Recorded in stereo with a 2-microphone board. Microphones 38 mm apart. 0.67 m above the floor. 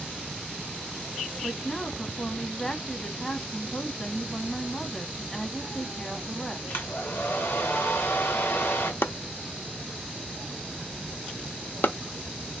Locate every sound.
1.4 s a woman speaking: 15° left (ahead or behind), 1.1 m
6.7 s a hair dryer: 80° left, 1.6 m
9.0 s chopping: 75° left (ahead or behind), 0.6 m